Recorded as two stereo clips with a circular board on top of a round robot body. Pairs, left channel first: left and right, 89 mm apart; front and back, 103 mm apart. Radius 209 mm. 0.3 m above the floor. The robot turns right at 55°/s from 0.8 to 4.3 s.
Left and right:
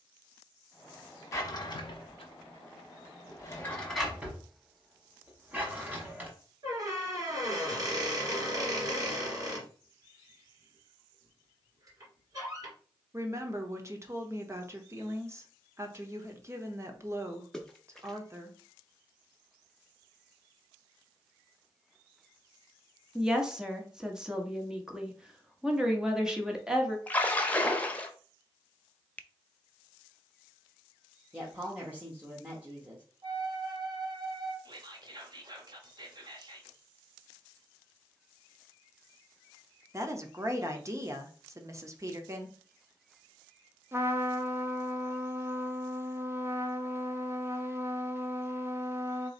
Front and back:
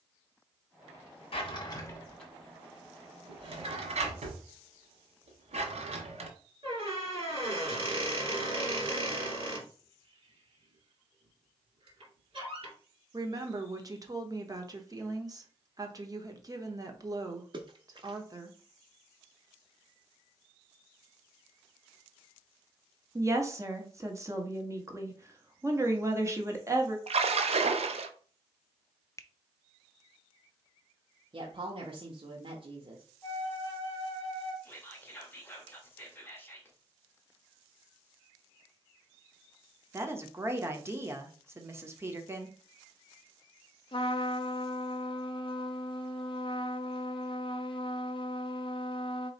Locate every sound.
1.3 s a drawer: 30° left, 1.2 m; by 6.3 s 165° right, 1.2 m
6.6 s a squeak: 140° right, 1.9 m
13.1 s a woman speaking: 140° right, 1.2 m
17.5 s a splash: 175° left, 1.2 m
23.1 s a woman speaking: 165° right, 1.5 m
27.1 s a splash: 165° left, 0.7 m
29.2 s a finger snap: 30° left, 0.7 m
31.3 s a woman speaking: 160° right, 1.2 m
33.2 s a flute: 75° right, 2 m
34.6 s whispering: 65° right, 1.7 m
39.9 s a woman speaking: 125° right, 1.2 m
43.9 s a trumpet: 30° right, 0.8 m